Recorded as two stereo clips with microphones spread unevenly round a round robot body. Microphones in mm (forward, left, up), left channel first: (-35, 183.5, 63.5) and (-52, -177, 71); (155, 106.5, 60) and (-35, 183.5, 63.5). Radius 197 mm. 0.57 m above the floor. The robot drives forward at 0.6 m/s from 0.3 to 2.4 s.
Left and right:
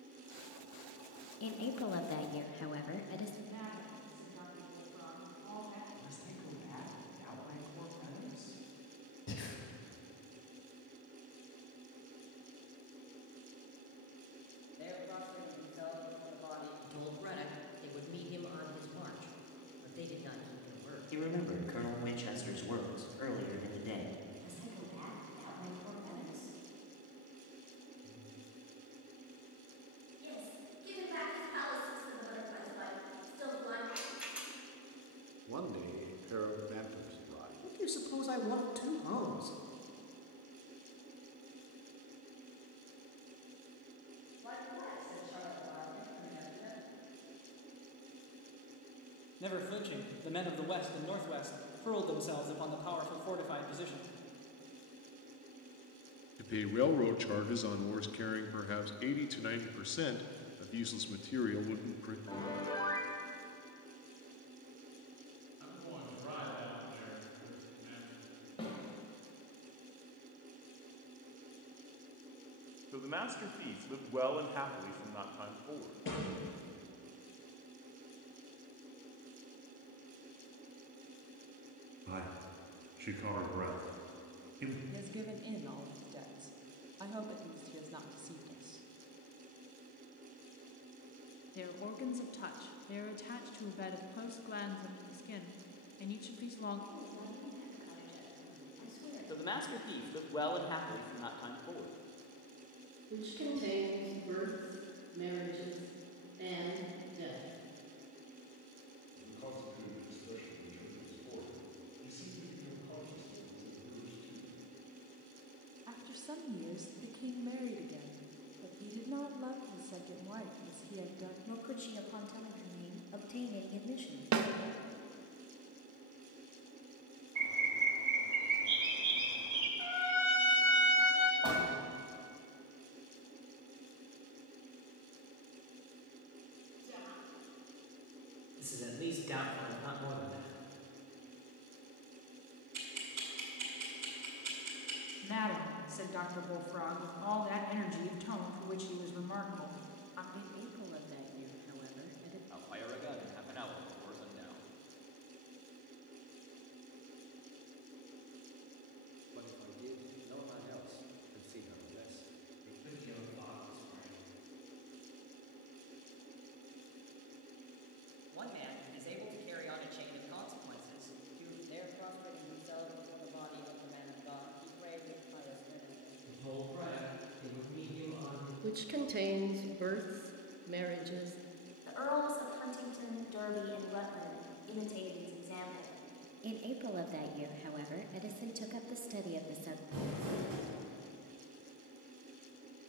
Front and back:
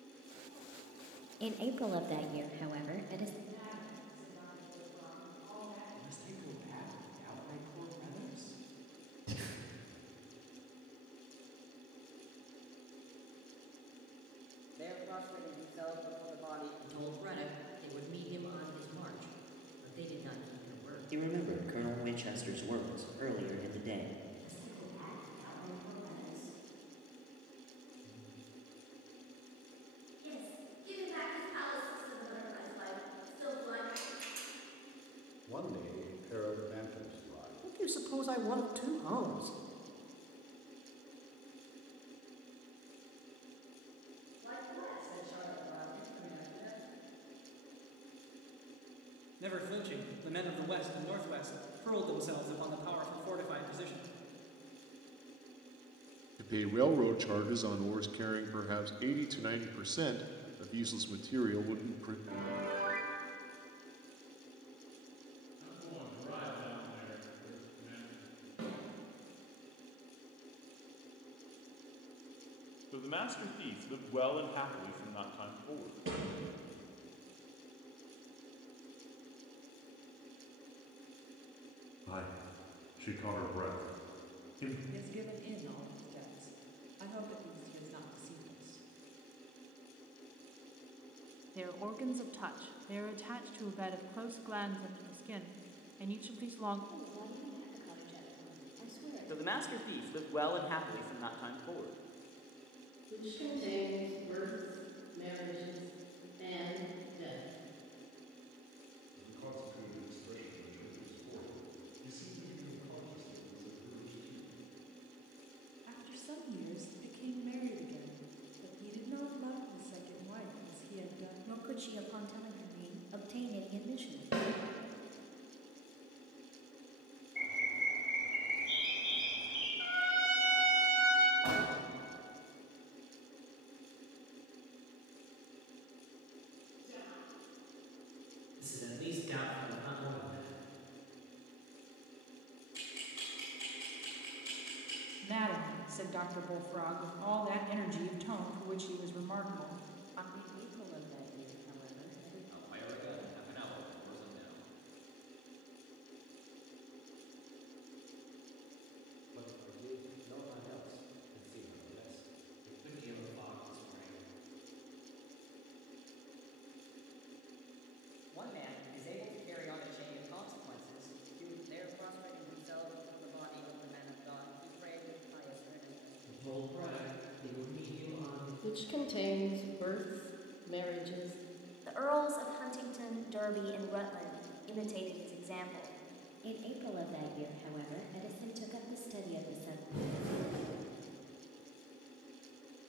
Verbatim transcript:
In April of that year, however, a dis- Must they go back without my poor brothers? There prostrated themselves before the body and told Braddock they would meet him on his march, but they did not keep their word. He remembered Colonel Winchester's words earlier in the day. One day, Pharaoh demanded his body. What do you suppose I want two homes? Like what? Said Charlotte Rodney. Never flinching, the men of the west and northwest hurled themselves upon the powerful fortified position. To pay railroad charges on ores carrying perhaps eighty to ninety percent of useless material would be pretty. So the Master Thief lived well and happily from that time forward. Aye, she caught her breath. He has given in all of his debts. I hope at least he has not deceived us. They are organs of touch. They are attached to a bed of close glands under the skin, and each of these long... So the Master Thief lived well and happily from that time forward. Which contains births, marriages, and death. The constituted expression of the church's order, you seem to become consciousness of the verse two. After some years, the king married again, but he did not love the second wife as he had done, nor could she, upon telling her name, obtain any admission. This is at least doubtful, if not more than that. Madam, said Doctor Bullfrog with all that energy of tone for which he was remarkable. On the April of that year, however, I'll fire a gun in half an hour before sundown. But for you, no one else could see her bliss. They put you on the fog this morning. One man is able to carry on a chain of consequences. He was there prostrating himself before the body of the man of God. He prayed with pious earnestness. The whole prayer, they would meet him on... Which contains births, marriages. The Earls of Huntington, Derby, and Rutland imitated his example. In April of that year, however, Edison took up the study of the subject.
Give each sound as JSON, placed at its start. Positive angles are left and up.
{"t": 1.4, "sound": "a woman speaking", "azimuth_deg": 65, "distance_m": 0.8}
{"t": 3.4, "sound": "a woman speaking", "azimuth_deg": -130, "distance_m": 1.3}
{"t": 5.9, "sound": "a woman speaking", "azimuth_deg": 110, "distance_m": 1.9}
{"t": 9.3, "sound": "breathing", "azimuth_deg": 145, "distance_m": 1.2}
{"t": 14.8, "sound": "a man speaking", "azimuth_deg": 80, "distance_m": 1.3}
{"t": 16.8, "sound": "a man speaking", "azimuth_deg": 145, "distance_m": 1.6}
{"t": 21.1, "sound": "a man speaking", "azimuth_deg": 110, "distance_m": 1.4}
{"t": 24.3, "sound": "a woman speaking", "azimuth_deg": -165, "distance_m": 3.0}
{"t": 28.0, "sound": "breathing", "azimuth_deg": -155, "distance_m": 3.0}
{"t": 30.2, "sound": "a woman speaking", "azimuth_deg": -155, "distance_m": 3.0}
{"t": 33.9, "sound": "a rattle", "azimuth_deg": 180, "distance_m": 1.0}
{"t": 35.5, "sound": "a man speaking", "azimuth_deg": -110, "distance_m": 0.8}
{"t": 37.6, "sound": "a man speaking", "azimuth_deg": 85, "distance_m": 1.0}
{"t": 44.4, "sound": "a woman speaking", "azimuth_deg": 125, "distance_m": 2.5}
{"t": 49.4, "sound": "a man speaking", "azimuth_deg": 160, "distance_m": 1.1}
{"t": 56.4, "sound": "a man speaking", "azimuth_deg": 100, "distance_m": 0.6}
{"t": 62.3, "sound": "a piano", "azimuth_deg": 160, "distance_m": 1.1}
{"t": 65.6, "sound": "a man speaking", "azimuth_deg": -135, "distance_m": 4.0}
{"t": 68.6, "sound": "a snare drum", "azimuth_deg": 165, "distance_m": 2.5}
{"t": 72.9, "sound": "a man speaking", "azimuth_deg": -15, "distance_m": 0.6}
{"t": 76.0, "sound": "a thud", "azimuth_deg": 145, "distance_m": 4.0}
{"t": 82.1, "sound": "a man speaking", "azimuth_deg": -60, "distance_m": 1.0}
{"t": 84.9, "sound": "a woman speaking", "azimuth_deg": -170, "distance_m": 0.8}
{"t": 91.5, "sound": "a woman speaking", "azimuth_deg": 80, "distance_m": 0.6}
{"t": 96.9, "sound": "a woman speaking", "azimuth_deg": 95, "distance_m": 2.0}
{"t": 99.3, "sound": "a man speaking", "azimuth_deg": 30, "distance_m": 0.8}
{"t": 103.1, "sound": "a woman speaking", "azimuth_deg": -150, "distance_m": 1.6}
{"t": 109.2, "sound": "a man speaking", "azimuth_deg": 160, "distance_m": 3.0}
{"t": 115.9, "sound": "a woman speaking", "azimuth_deg": -170, "distance_m": 0.9}
{"t": 121.5, "sound": "a woman speaking", "azimuth_deg": 135, "distance_m": 1.0}
{"t": 124.3, "sound": "a snare drum", "azimuth_deg": -135, "distance_m": 0.6}
{"t": 127.3, "sound": "a bird", "azimuth_deg": -115, "distance_m": 1.4}
{"t": 129.8, "sound": "a trumpet", "azimuth_deg": 115, "distance_m": 2.5}
{"t": 131.4, "sound": "a door slam", "azimuth_deg": -170, "distance_m": 2.5}
{"t": 136.8, "sound": "a woman speaking", "azimuth_deg": -145, "distance_m": 2.5}
{"t": 138.6, "sound": "a man speaking", "azimuth_deg": -175, "distance_m": 2.5}
{"t": 142.7, "sound": "ticking", "azimuth_deg": -130, "distance_m": 1.7}
{"t": 145.2, "sound": "a woman speaking", "azimuth_deg": 115, "distance_m": 1.2}
{"t": 150.3, "sound": "a woman speaking", "azimuth_deg": -135, "distance_m": 0.8}
{"t": 152.5, "sound": "a man speaking", "azimuth_deg": 180, "distance_m": 1.4}
{"t": 159.3, "sound": "a man speaking", "azimuth_deg": -145, "distance_m": 1.1}
{"t": 162.8, "sound": "a man speaking", "azimuth_deg": 105, "distance_m": 4.0}
{"t": 168.3, "sound": "a man speaking", "azimuth_deg": -85, "distance_m": 1.0}
{"t": 171.7, "sound": "a man speaking", "azimuth_deg": 155, "distance_m": 1.2}
{"t": 176.3, "sound": "a man speaking", "azimuth_deg": -120, "distance_m": 3.5}
{"t": 178.6, "sound": "a woman speaking", "azimuth_deg": -55, "distance_m": 0.6}
{"t": 181.9, "sound": "a woman speaking", "azimuth_deg": 70, "distance_m": 1.5}
{"t": 186.4, "sound": "a woman speaking", "azimuth_deg": -155, "distance_m": 0.8}
{"t": 189.9, "sound": "crumpling", "azimuth_deg": -145, "distance_m": 3.0}